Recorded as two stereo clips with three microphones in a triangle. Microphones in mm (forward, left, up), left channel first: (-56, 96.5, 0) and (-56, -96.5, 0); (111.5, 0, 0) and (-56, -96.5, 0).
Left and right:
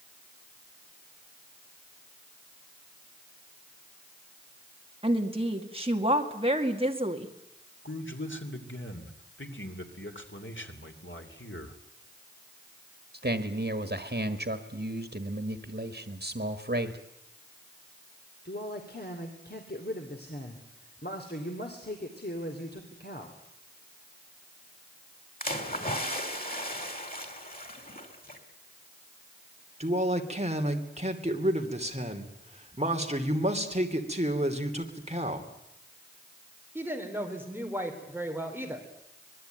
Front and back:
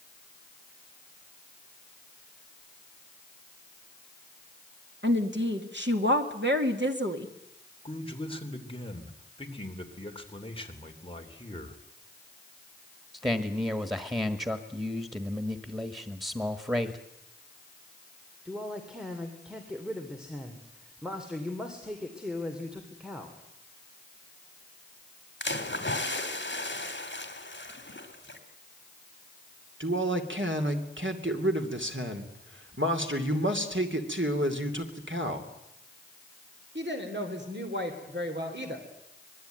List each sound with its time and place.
5.0 s a woman speaking: 150° right, 2 m
7.8 s a man speaking: 90° left, 3 m
13.1 s a man speaking: 80° right, 1.5 m
18.4 s a man speaking: 125° left, 2.5 m
25.4 s a splash: 50° left, 2.5 m
29.8 s a man speaking: 145° right, 3 m
36.8 s a woman speaking: 170° right, 3.5 m